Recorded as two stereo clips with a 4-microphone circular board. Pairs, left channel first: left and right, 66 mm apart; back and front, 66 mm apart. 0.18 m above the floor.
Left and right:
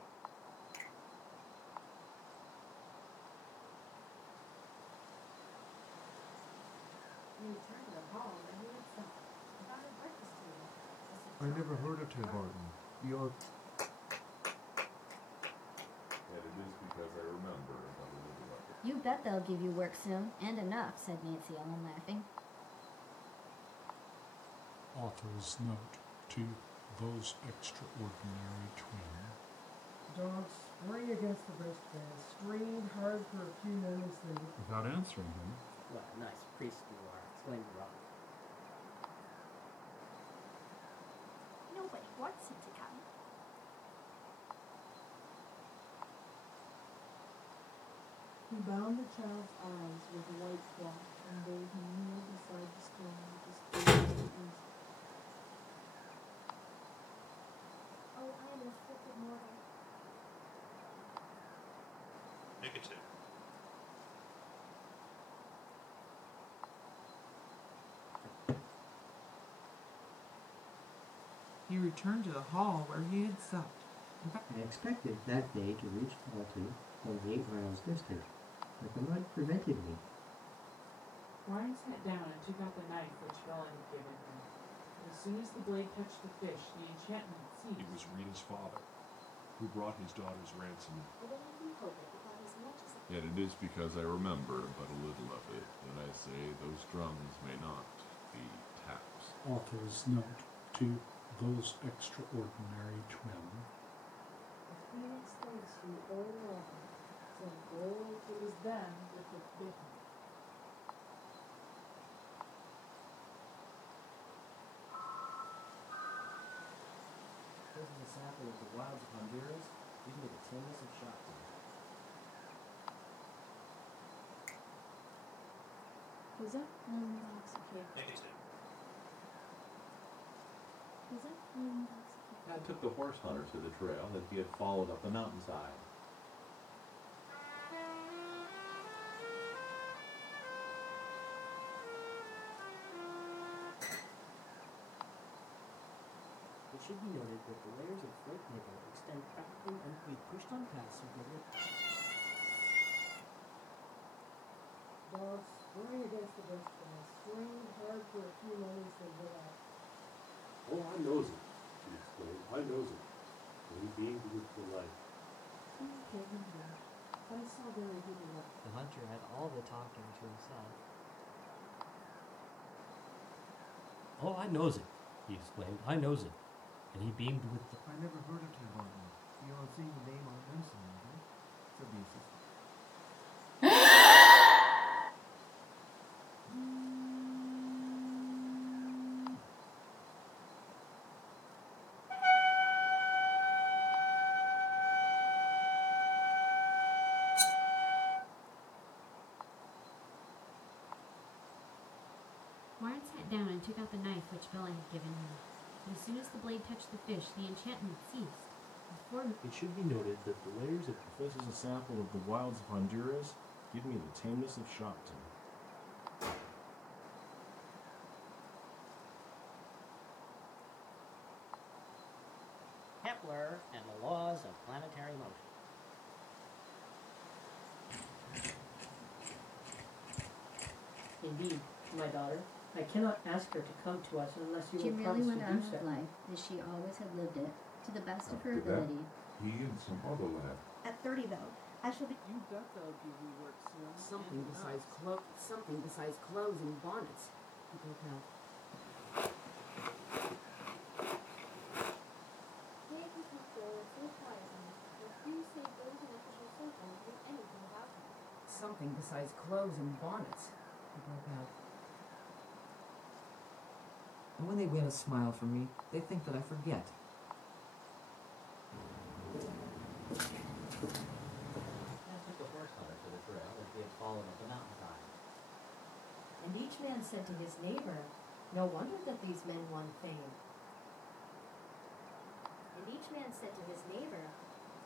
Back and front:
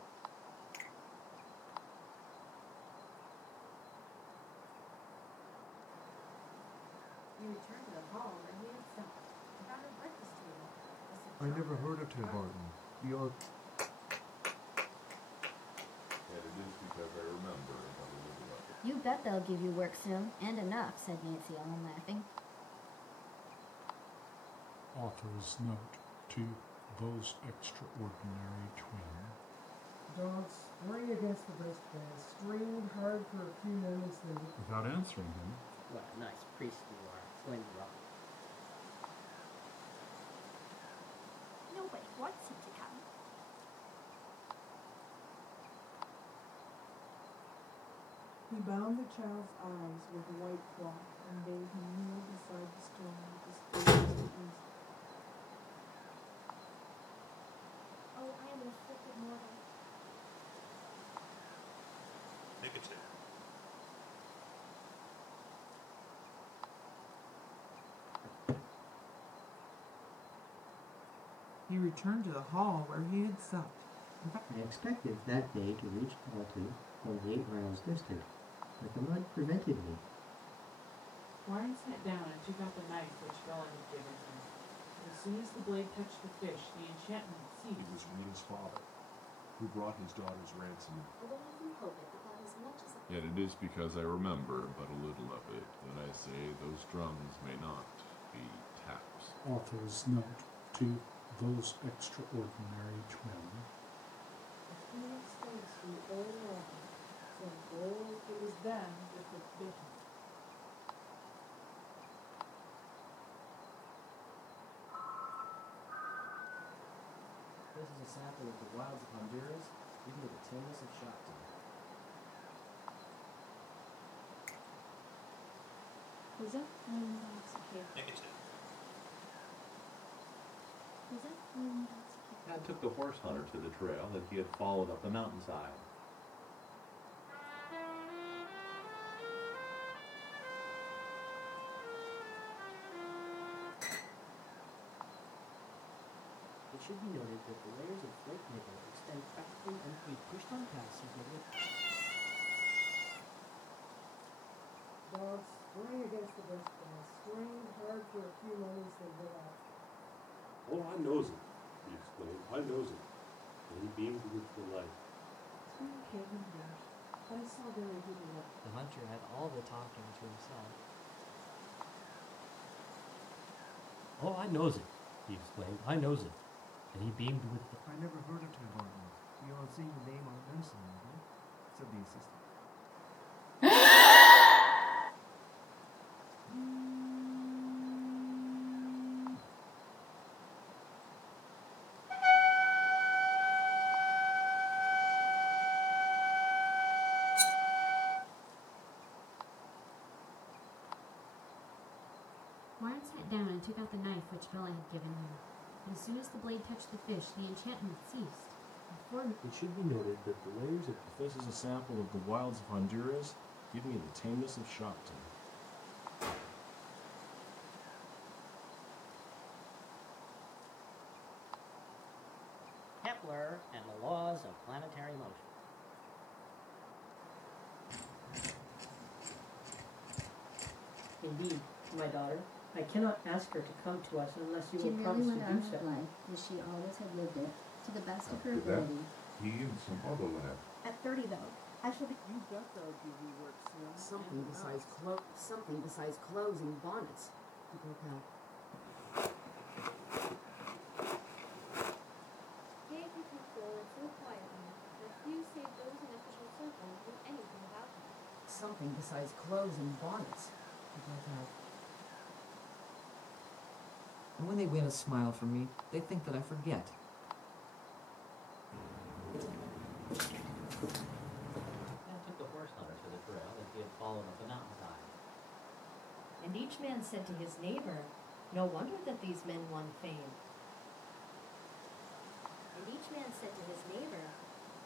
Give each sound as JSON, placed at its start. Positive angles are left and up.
{"t": 0.7, "sound": "a finger snap", "azimuth_deg": 115, "distance_m": 3.0}
{"t": 7.4, "sound": "a woman speaking", "azimuth_deg": 100, "distance_m": 9.0}
{"t": 11.4, "sound": "a man speaking", "azimuth_deg": -50, "distance_m": 1.2}
{"t": 13.4, "sound": "a clap", "azimuth_deg": 90, "distance_m": 8.5}
{"t": 16.3, "sound": "a man speaking", "azimuth_deg": 85, "distance_m": 8.5}
{"t": 18.8, "sound": "a woman speaking", "azimuth_deg": -135, "distance_m": 1.1}
{"t": 24.9, "sound": "a man speaking", "azimuth_deg": -175, "distance_m": 1.0}
{"t": 30.1, "sound": "a woman speaking", "azimuth_deg": 155, "distance_m": 2.5}
{"t": 34.6, "sound": "a man speaking", "azimuth_deg": -130, "distance_m": 1.3}
{"t": 35.9, "sound": "a man speaking", "azimuth_deg": 110, "distance_m": 2.5}
{"t": 41.7, "sound": "a woman speaking", "azimuth_deg": 55, "distance_m": 1.2}
{"t": 48.5, "sound": "a woman speaking", "azimuth_deg": 90, "distance_m": 6.5}
{"t": 53.7, "sound": "a door slam", "azimuth_deg": -175, "distance_m": 2.0}
{"t": 58.1, "sound": "a woman speaking", "azimuth_deg": 95, "distance_m": 6.0}
{"t": 62.6, "sound": "a man speaking", "azimuth_deg": 20, "distance_m": 2.0}
{"t": 68.2, "sound": "a cupboard door", "azimuth_deg": 40, "distance_m": 1.1}
{"t": 71.7, "sound": "a woman speaking", "azimuth_deg": 0, "distance_m": 1.6}
{"t": 74.5, "sound": "a man speaking", "azimuth_deg": -50, "distance_m": 2.5}
{"t": 81.5, "sound": "a woman speaking", "azimuth_deg": 95, "distance_m": 7.0}
{"t": 87.8, "sound": "a man speaking", "azimuth_deg": 5, "distance_m": 1.5}
{"t": 91.2, "sound": "a woman speaking", "azimuth_deg": 95, "distance_m": 6.5}
{"t": 93.1, "sound": "a man speaking", "azimuth_deg": -45, "distance_m": 1.3}
{"t": 99.4, "sound": "a man speaking", "azimuth_deg": 30, "distance_m": 2.0}
{"t": 104.7, "sound": "a woman speaking", "azimuth_deg": 75, "distance_m": 4.5}
{"t": 108.3, "sound": "a woman speaking", "azimuth_deg": 105, "distance_m": 6.5}
{"t": 114.9, "sound": "a ringtone", "azimuth_deg": 95, "distance_m": 9.0}
{"t": 117.8, "sound": "a man speaking", "azimuth_deg": 100, "distance_m": 3.0}
{"t": 124.5, "sound": "a finger snap", "azimuth_deg": 125, "distance_m": 2.0}
{"t": 126.3, "sound": "a woman speaking", "azimuth_deg": 105, "distance_m": 4.0}
{"t": 128.0, "sound": "a man speaking", "azimuth_deg": 75, "distance_m": 5.5}
{"t": 131.1, "sound": "a woman speaking", "azimuth_deg": 105, "distance_m": 3.0}
{"t": 132.5, "sound": "a man speaking", "azimuth_deg": 70, "distance_m": 3.5}
{"t": 137.3, "sound": "a trumpet", "azimuth_deg": 90, "distance_m": 7.0}
{"t": 143.8, "sound": "a clink", "azimuth_deg": 90, "distance_m": 5.5}
{"t": 146.7, "sound": "a man speaking", "azimuth_deg": 60, "distance_m": 3.0}
{"t": 150.1, "sound": "a man speaking", "azimuth_deg": -65, "distance_m": 1.7}
{"t": 151.5, "sound": "a cat meowing", "azimuth_deg": 105, "distance_m": 2.0}
{"t": 155.0, "sound": "a woman speaking", "azimuth_deg": 90, "distance_m": 5.0}
{"t": 160.7, "sound": "a man speaking", "azimuth_deg": 80, "distance_m": 5.0}
{"t": 165.7, "sound": "a woman speaking", "azimuth_deg": 100, "distance_m": 4.0}
{"t": 168.6, "sound": "a man speaking", "azimuth_deg": -110, "distance_m": 1.0}
{"t": 174.2, "sound": "a man speaking", "azimuth_deg": 170, "distance_m": 1.2}
{"t": 177.9, "sound": "a man speaking", "azimuth_deg": -85, "distance_m": 1.1}
{"t": 183.6, "sound": "breathing", "azimuth_deg": -140, "distance_m": 0.6}
{"t": 186.5, "sound": "a phone buzzing", "azimuth_deg": 100, "distance_m": 8.5}
{"t": 192.1, "sound": "a trumpet", "azimuth_deg": 90, "distance_m": 1.5}
{"t": 197.4, "sound": "a rattle", "azimuth_deg": -50, "distance_m": 1.1}
{"t": 202.8, "sound": "a woman speaking", "azimuth_deg": -40, "distance_m": 2.5}
{"t": 209.4, "sound": "a man speaking", "azimuth_deg": 10, "distance_m": 2.0}
{"t": 211.1, "sound": "a man speaking", "azimuth_deg": -95, "distance_m": 1.2}
{"t": 216.2, "sound": "a gunshot", "azimuth_deg": 85, "distance_m": 7.0}
{"t": 223.0, "sound": "a man speaking", "azimuth_deg": -40, "distance_m": 1.2}
{"t": 227.9, "sound": "a squeak", "azimuth_deg": 35, "distance_m": 0.9}
{"t": 231.2, "sound": "a woman speaking", "azimuth_deg": 120, "distance_m": 2.5}
{"t": 234.8, "sound": "a woman speaking", "azimuth_deg": -20, "distance_m": 1.9}
{"t": 238.3, "sound": "a man speaking", "azimuth_deg": 90, "distance_m": 8.5}
{"t": 240.8, "sound": "a woman speaking", "azimuth_deg": -175, "distance_m": 1.2}
{"t": 242.2, "sound": "a woman speaking", "azimuth_deg": -145, "distance_m": 1.5}
{"t": 244.0, "sound": "a woman speaking", "azimuth_deg": 25, "distance_m": 2.0}
{"t": 245.3, "sound": "a woman speaking", "azimuth_deg": 150, "distance_m": 2.5}
{"t": 248.7, "sound": "a drawer", "azimuth_deg": 145, "distance_m": 0.6}
{"t": 252.9, "sound": "a woman speaking", "azimuth_deg": 90, "distance_m": 3.0}
{"t": 258.5, "sound": "a woman speaking", "azimuth_deg": 40, "distance_m": 2.5}
{"t": 264.4, "sound": "a man speaking", "azimuth_deg": 90, "distance_m": 1.8}
{"t": 268.7, "sound": "footsteps", "azimuth_deg": 85, "distance_m": 4.5}
{"t": 272.1, "sound": "a man speaking", "azimuth_deg": 105, "distance_m": 5.0}
{"t": 276.4, "sound": "a woman speaking", "azimuth_deg": 85, "distance_m": 5.0}
{"t": 282.7, "sound": "a woman speaking", "azimuth_deg": 55, "distance_m": 3.0}